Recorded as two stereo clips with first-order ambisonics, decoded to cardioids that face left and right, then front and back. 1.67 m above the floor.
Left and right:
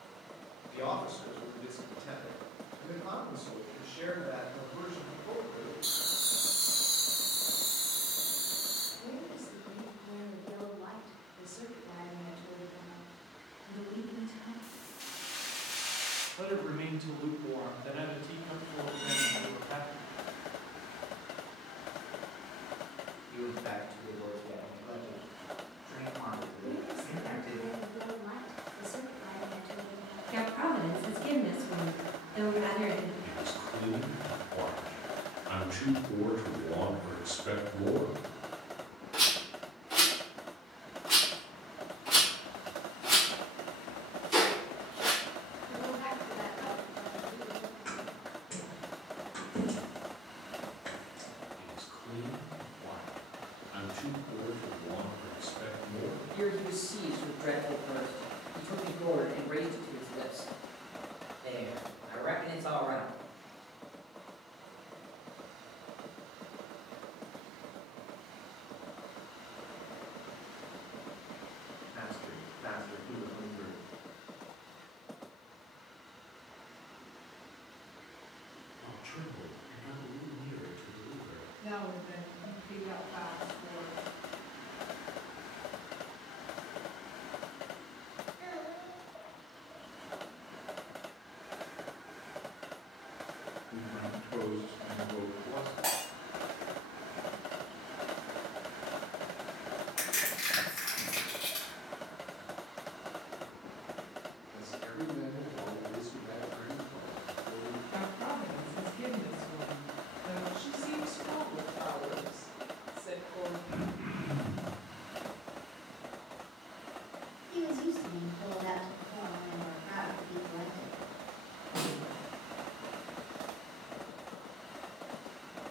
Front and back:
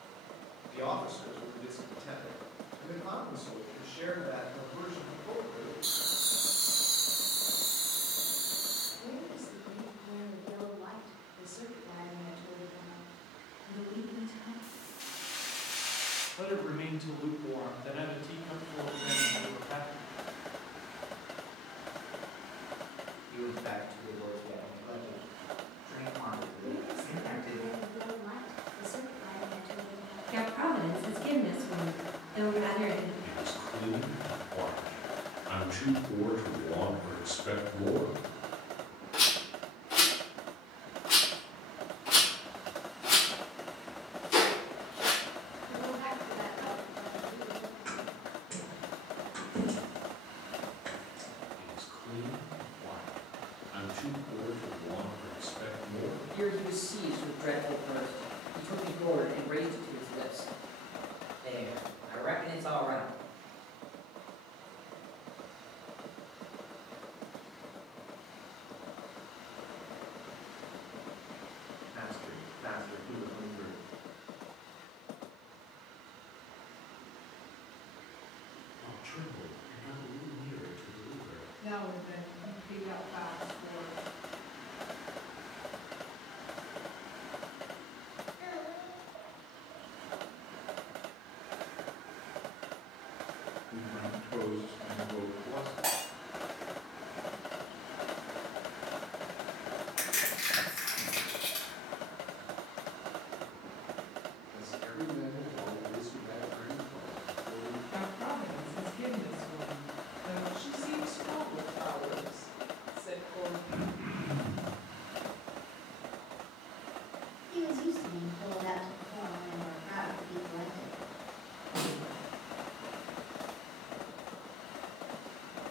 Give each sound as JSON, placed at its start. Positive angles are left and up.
{"t": 0.7, "sound": "a man speaking", "azimuth_deg": 70, "distance_m": 0.9}
{"t": 5.8, "sound": "laughter", "azimuth_deg": -120, "distance_m": 1.6}
{"t": 9.0, "sound": "a woman speaking", "azimuth_deg": 15, "distance_m": 1.5}
{"t": 14.6, "sound": "keys jangling", "azimuth_deg": 15, "distance_m": 1.0}
{"t": 16.4, "sound": "a man speaking", "azimuth_deg": -50, "distance_m": 0.8}
{"t": 18.9, "sound": "cutlery clinking", "azimuth_deg": -175, "distance_m": 1.7}
{"t": 23.3, "sound": "a man speaking", "azimuth_deg": 20, "distance_m": 1.7}
{"t": 26.6, "sound": "a woman speaking", "azimuth_deg": -135, "distance_m": 1.8}
{"t": 30.3, "sound": "a woman speaking", "azimuth_deg": -145, "distance_m": 1.8}
{"t": 33.2, "sound": "a man speaking", "azimuth_deg": -65, "distance_m": 1.0}
{"t": 39.1, "sound": "a rattle", "azimuth_deg": -5, "distance_m": 1.4}
{"t": 45.7, "sound": "a woman speaking", "azimuth_deg": 170, "distance_m": 0.8}
{"t": 47.9, "sound": "a thud", "azimuth_deg": 160, "distance_m": 1.3}
{"t": 51.6, "sound": "a man speaking", "azimuth_deg": 175, "distance_m": 1.1}
{"t": 56.3, "sound": "a man speaking", "azimuth_deg": 15, "distance_m": 1.0}
{"t": 61.4, "sound": "a man speaking", "azimuth_deg": -115, "distance_m": 1.4}
{"t": 71.9, "sound": "a man speaking", "azimuth_deg": 45, "distance_m": 1.5}
{"t": 78.8, "sound": "a man speaking", "azimuth_deg": 50, "distance_m": 1.4}
{"t": 81.6, "sound": "a woman speaking", "azimuth_deg": -15, "distance_m": 1.0}
{"t": 88.4, "sound": "a child speaking", "azimuth_deg": -25, "distance_m": 0.5}
{"t": 93.7, "sound": "a man speaking", "azimuth_deg": 65, "distance_m": 0.6}
{"t": 95.8, "sound": "breaking glass", "azimuth_deg": -155, "distance_m": 1.7}
{"t": 100.0, "sound": "a crack", "azimuth_deg": 30, "distance_m": 1.4}
{"t": 104.5, "sound": "a man speaking", "azimuth_deg": 175, "distance_m": 1.6}
{"t": 107.9, "sound": "a woman speaking", "azimuth_deg": -20, "distance_m": 1.9}
{"t": 110.5, "sound": "a woman speaking", "azimuth_deg": -65, "distance_m": 1.0}
{"t": 113.7, "sound": "throat clearing", "azimuth_deg": 180, "distance_m": 1.9}
{"t": 117.5, "sound": "a woman speaking", "azimuth_deg": -115, "distance_m": 1.7}
{"t": 121.8, "sound": "a snare drum", "azimuth_deg": -135, "distance_m": 0.8}